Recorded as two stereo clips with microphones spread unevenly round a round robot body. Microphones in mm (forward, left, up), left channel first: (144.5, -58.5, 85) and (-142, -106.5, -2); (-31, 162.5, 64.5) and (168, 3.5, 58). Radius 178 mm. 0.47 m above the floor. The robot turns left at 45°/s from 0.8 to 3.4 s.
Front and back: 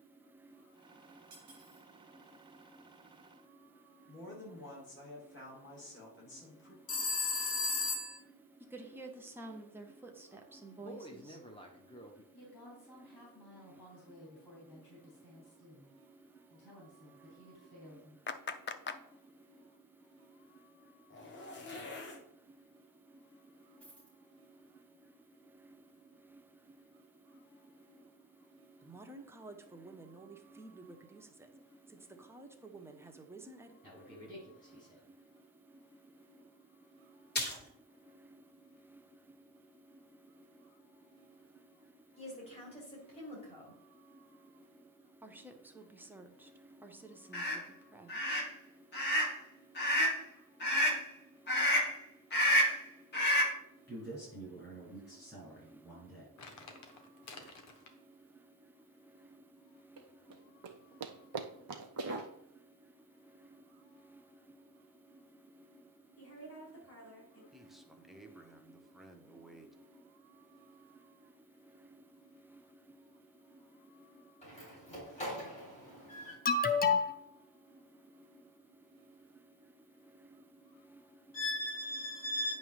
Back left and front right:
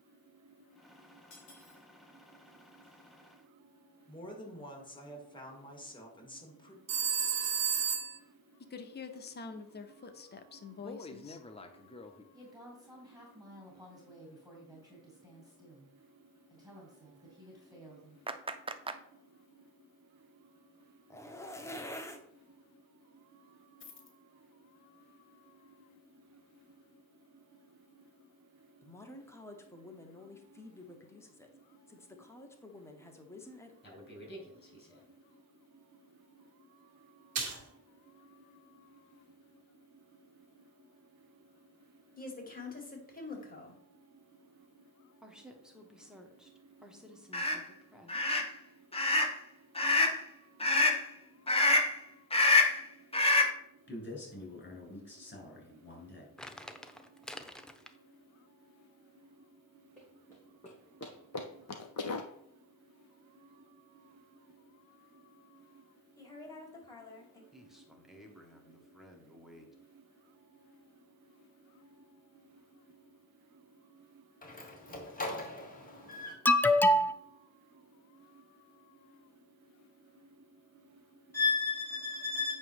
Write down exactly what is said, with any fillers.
More than once I have found myself in some... Pr- he could hear the sound of their footsteps and voices. Boys never like a girl who... He had gone some half mile upon his way before he ventured to stand still and tell himself that he had failed them. The modern College for Women only feebly reproduces it, since the College for Women has arisen at... That would be ridiculous, he said. He is the Countess of Pimlico. Our ships will be searched. Our citizens will be pressed. Do this and you will earn a week's salary in one day. He hurried out of the parlor. Peace on Abraham, the friend, await.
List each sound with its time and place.
1.3 s cutlery clinking: 160° left, 4.5 m; by 1.8 s 135° left, 4.5 m
4.1 s a woman speaking: 70° left, 2.5 m
6.9 s a phone ringing: 35° right, 0.9 m
8.6 s a woman speaking: 140° left, 0.8 m
10.8 s a woman speaking: 100° left, 0.7 m
12.3 s a woman speaking: 50° left, 3 m
18.3 s a clap: 30° right, 0.6 m
21.1 s a zipper: 65° left, 1.1 m
23.8 s a dropped coin: 100° left, 1.4 m
28.8 s a woman speaking: 145° right, 0.8 m
33.8 s a man speaking: 90° left, 4.5 m
37.4 s a splash: 55° right, 1.7 m
42.2 s a woman speaking: 85° left, 2.5 m
45.2 s a woman speaking: 120° right, 0.9 m
47.3 s a scream: 75° left, 2 m
53.9 s a man speaking: 95° left, 4 m
56.4 s crumpling: 55° left, 0.8 m
60.0 s running footsteps: 130° right, 1.6 m; by 62.3 s 115° left, 1.1 m
66.2 s a woman speaking: 65° left, 3.5 m
67.5 s a man speaking: 125° right, 1.0 m
74.4 s a door slam: 85° left, 2.5 m
76.5 s an alarm: 65° left, 0.6 m
81.3 s a violin: 60° left, 4 m